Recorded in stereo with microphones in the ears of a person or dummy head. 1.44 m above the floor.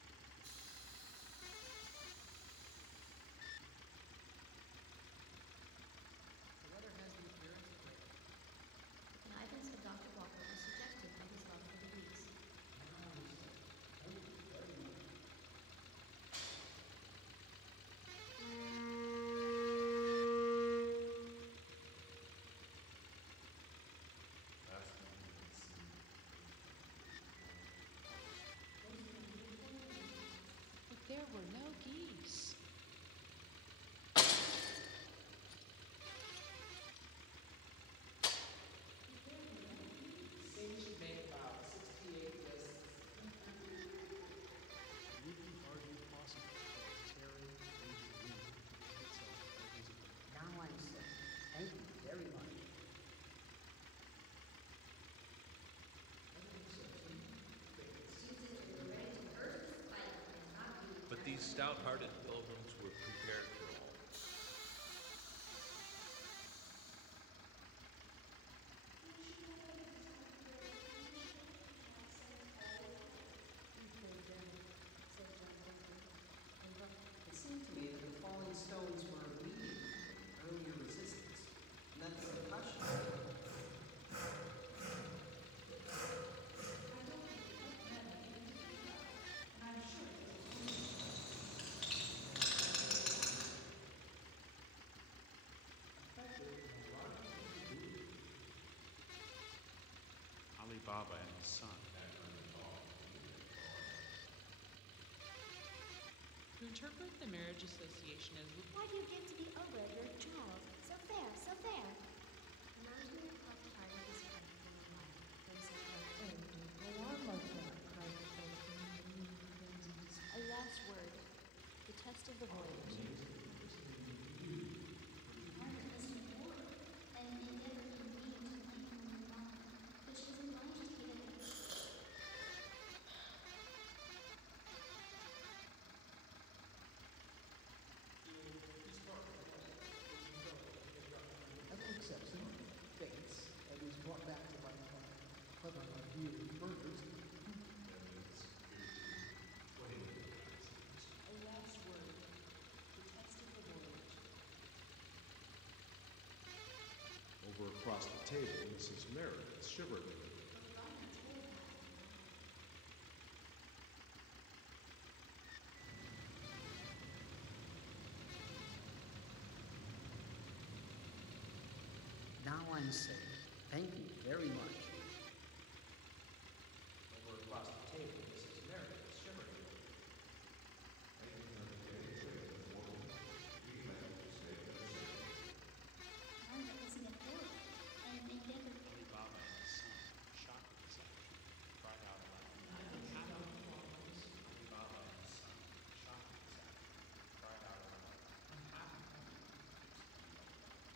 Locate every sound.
0.4 s a hiss: 65° right (ahead or behind), 3 m
6.6 s a man speaking: 60° right (ahead or behind), 0.7 m
9.1 s a woman speaking: 50° right (ahead or behind), 0.9 m
12.7 s a man speaking: 40° left (ahead or behind), 1.7 m
16.3 s breaking glass: 50° right (ahead or behind), 4 m
18.4 s a flute: 35° left (ahead or behind), 0.8 m
24.6 s a man speaking: 40° left (ahead or behind), 1.7 m
28.8 s a woman speaking: 25° left (ahead or behind), 3 m
30.9 s a woman speaking: 25° right (ahead or behind), 0.5 m
34.1 s breaking glass: 25° left (ahead or behind), 0.6 m
39.1 s a woman speaking: 20° left (ahead or behind), 3.5 m
40.4 s a woman speaking: centre (ahead or behind), 3.5 m
43.1 s laughter: 35° right (ahead or behind), 4.5 m
45.1 s a man speaking: 25° left (ahead or behind), 0.8 m
50.3 s a man speaking: 5° right (ahead or behind), 1.2 m
56.3 s a man speaking: 45° right (ahead or behind), 2.5 m
58.1 s a woman speaking: 65° right (ahead or behind), 4 m
61.1 s a man speaking: 55° right (ahead or behind), 0.6 m
64.1 s a hiss: 10° right (ahead or behind), 3 m
69.0 s a woman speaking: 45° right (ahead or behind), 4 m
73.8 s a woman speaking: 70° right (ahead or behind), 1.0 m
77.3 s a man speaking: 20° left (ahead or behind), 1.3 m
82.2 s sawing: 35° right (ahead or behind), 4.5 m
86.9 s a woman speaking: 15° right (ahead or behind), 3.5 m
90.2 s writing: centre (ahead or behind), 2.5 m
96.0 s a man speaking: 30° left (ahead or behind), 1.3 m
100.6 s a man speaking: 10° left (ahead or behind), 0.6 m
101.9 s a man speaking: 25° right (ahead or behind), 3 m
106.6 s a woman speaking: centre (ahead or behind), 0.6 m
108.7 s a woman speaking: 55° right (ahead or behind), 0.7 m
112.7 s a woman speaking: 65° right (ahead or behind), 1.0 m
116.2 s a woman speaking: 5° right (ahead or behind), 1.2 m
120.3 s a woman speaking: 20° left (ahead or behind), 0.6 m
122.5 s a man speaking: 80° right, 2.5 m
125.5 s a woman speaking: 20° left (ahead or behind), 2 m
131.4 s a gasp: 45° right (ahead or behind), 2 m
138.2 s a man speaking: 70° right (ahead or behind), 2.5 m
141.7 s a man speaking: 20° right (ahead or behind), 1.1 m
147.9 s a man speaking: 80° right, 4.5 m
151.2 s a woman speaking: 35° left (ahead or behind), 1.1 m
157.4 s a man speaking: 45° left (ahead or behind), 0.5 m
160.5 s a woman speaking: 60° right (ahead or behind), 2.5 m
165.8 s a hiss: 45° right (ahead or behind), 4 m
172.4 s a man speaking: 70° left (ahead or behind), 0.6 m
177.1 s a man speaking: 5° left (ahead or behind), 2.5 m
181.2 s a man speaking: 65° right (ahead or behind), 1.9 m
186.4 s a woman speaking: 40° left (ahead or behind), 1.0 m
188.8 s a man speaking: 45° right (ahead or behind), 1.0 m
192.5 s a woman speaking: 70° right (ahead or behind), 3 m
194.4 s a man speaking: 35° left (ahead or behind), 1.8 m